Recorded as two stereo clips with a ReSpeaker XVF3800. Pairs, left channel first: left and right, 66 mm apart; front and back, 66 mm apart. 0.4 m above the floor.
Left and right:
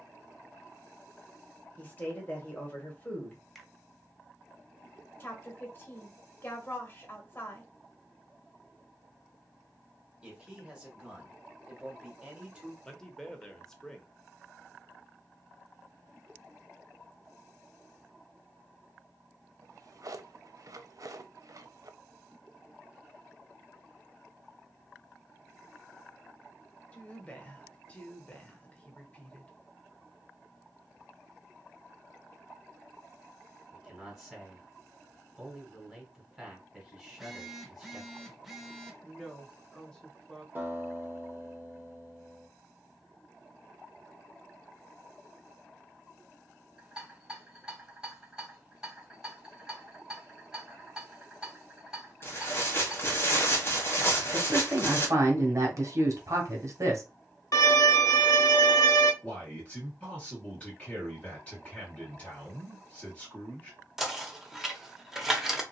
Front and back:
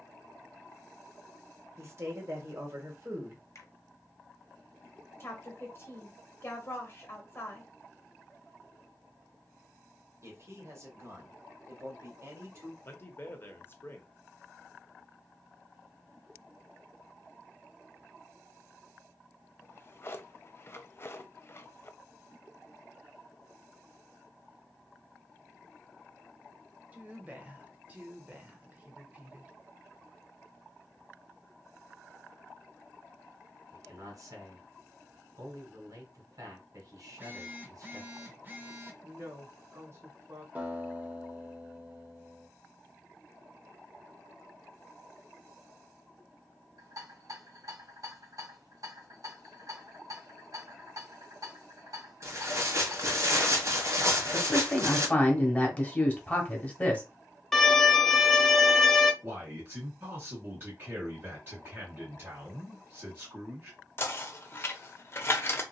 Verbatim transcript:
He stated that he offered her food. Chapter fifteen. Gavroche outside. If he has a gun, it won't be any too... Plenty bear there in spring. Too bad, too bad, he repeated. I cannot say. Only relate the fact that he shuddered instead. No, answered Father. The first thing I find in that disused pocket is this. Why, it's impossible to carry that to Camden Town, said Scrooge.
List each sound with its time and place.
1.8 s a woman speaking: 150° left, 1.5 m
3.5 s a finger snap: 5° left, 0.9 m
5.2 s a woman speaking: 40° left, 1.3 m
10.2 s a man speaking: 160° right, 1.8 m
12.8 s a man speaking: 20° left, 0.9 m
19.6 s a drawer: 55° right, 0.5 m
26.9 s a woman speaking: 140° left, 1.2 m
33.7 s a man speaking: 175° right, 1.9 m
37.1 s a phone buzzing: 175° right, 0.8 m
39.0 s a woman speaking: 165° left, 1.0 m
40.5 s a guitar: 125° right, 1.2 m
46.8 s a rattle: 165° right, 1.9 m
52.2 s tearing paper: 140° left, 1.1 m
54.3 s a man speaking: 65° right, 1.4 m
57.5 s a violin: 85° left, 0.8 m
59.2 s a man speaking: 145° left, 1.6 m
64.0 s knocking: 5° right, 0.9 m